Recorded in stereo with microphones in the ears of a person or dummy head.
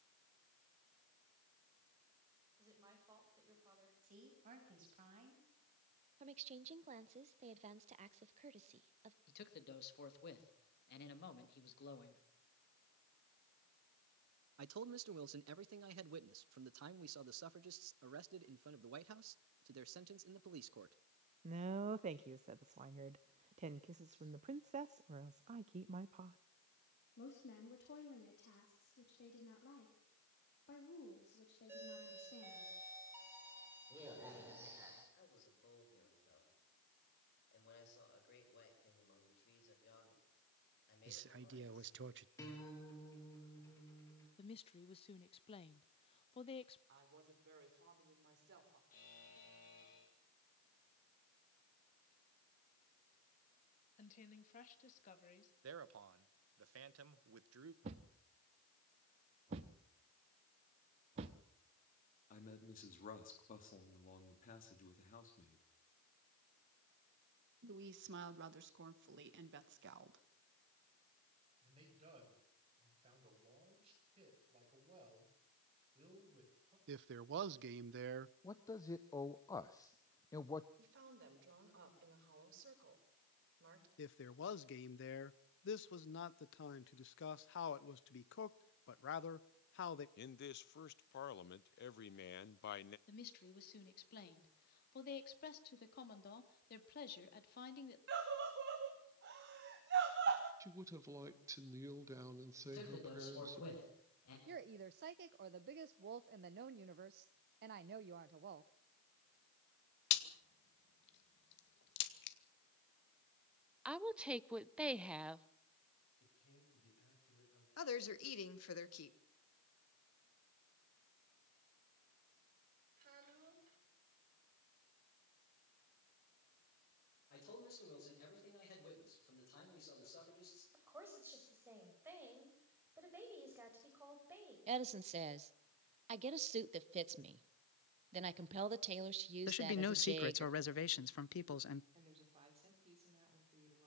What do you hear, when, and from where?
2.6 s a woman speaking: 20° right (ahead or behind), 7.5 m
4.0 s a woman speaking: 40° right (ahead or behind), 7.5 m
6.2 s a woman speaking: 35° right (ahead or behind), 1.0 m
9.3 s a man speaking: 55° left (ahead or behind), 2.5 m
14.6 s a man speaking: 80° right, 0.6 m
21.4 s a woman speaking: 35° right (ahead or behind), 0.6 m
27.2 s a woman speaking: 55° left (ahead or behind), 3.5 m
31.7 s a doorbell: 15° right (ahead or behind), 7 m
35.1 s a man speaking: 60° left (ahead or behind), 7 m
41.0 s a man speaking: 60° right (ahead or behind), 0.8 m
42.4 s a guitar: 15° left (ahead or behind), 5.5 m
44.4 s a woman speaking: 30° left (ahead or behind), 0.6 m
46.9 s a woman speaking: 60° right (ahead or behind), 5.5 m
48.9 s a buzzer: 45° left (ahead or behind), 7.5 m
54.0 s a woman speaking: 40° left (ahead or behind), 2.5 m
55.6 s a man speaking: 80° right, 1.0 m
57.8 s a thud: 35° right (ahead or behind), 0.9 m
62.3 s a man speaking: 45° left (ahead or behind), 2.5 m
67.6 s a woman speaking: 65° right (ahead or behind), 1.5 m
71.6 s a man speaking: 30° right (ahead or behind), 8.5 m
76.9 s a man speaking: 60° right (ahead or behind), 0.6 m
78.4 s a man speaking: 20° left (ahead or behind), 0.8 m
80.8 s a woman speaking: 65° right (ahead or behind), 6.5 m
84.0 s a man speaking: 60° left (ahead or behind), 0.8 m
90.2 s a man speaking: 55° left (ahead or behind), 0.6 m
93.1 s a woman speaking: 55° left (ahead or behind), 2.5 m
98.1 s a scream: 60° right (ahead or behind), 1.9 m
100.6 s a woman speaking: 15° right (ahead or behind), 1.6 m
102.6 s a man speaking: 90° left, 7.5 m
104.5 s a woman speaking: 55° right (ahead or behind), 0.7 m
110.1 s a crack: 60° left (ahead or behind), 1.9 m
113.8 s a woman speaking: 5° right (ahead or behind), 0.7 m
116.2 s a man speaking: 75° left (ahead or behind), 7.5 m
117.8 s a woman speaking: 75° left (ahead or behind), 1.4 m
123.0 s a child speaking: 50° right (ahead or behind), 4 m
127.3 s a man speaking: 55° left (ahead or behind), 8.5 m
130.7 s a woman speaking: 10° right (ahead or behind), 6 m
134.7 s a woman speaking: 35° right (ahead or behind), 0.8 m
139.5 s a man speaking: 65° left (ahead or behind), 0.6 m
141.9 s a woman speaking: 30° right (ahead or behind), 4.5 m